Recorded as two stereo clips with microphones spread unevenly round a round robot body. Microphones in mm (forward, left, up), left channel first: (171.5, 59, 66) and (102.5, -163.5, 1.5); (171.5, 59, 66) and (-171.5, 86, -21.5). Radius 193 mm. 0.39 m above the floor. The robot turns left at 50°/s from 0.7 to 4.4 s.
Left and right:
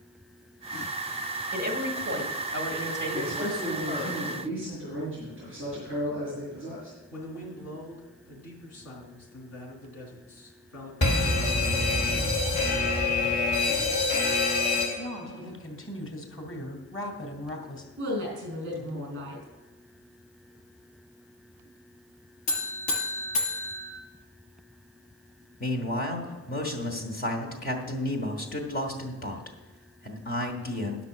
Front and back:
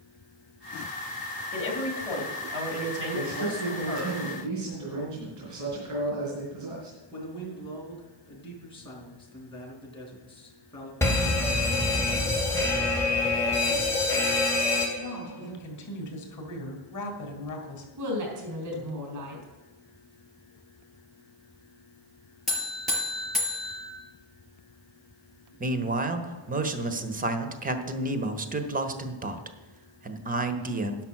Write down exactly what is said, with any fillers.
In every point, our entertainment is decent arrangement of such a peril as they possessed. When the wind lulled, a deeper silence than that of the deserts fell upon Not even continued his career, rapid and reckless. We'll let him a little more light. Meanwhile, motionless and silent, Captain Nemo stood lost in thought, an idea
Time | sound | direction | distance
1.5 | a man speaking | 60° right | 2.5 m
3.1 | a man speaking | 150° right | 4 m
7.1 | a man speaking | 75° left | 4.5 m
11.0 | a fire alarm | 85° left | 3 m
15.0 | a woman speaking | 35° left | 3 m
18.0 | a woman speaking | 150° right | 4 m
22.5 | a buzzer | 85° left | 4 m
25.6 | a man speaking | 135° left | 1.2 m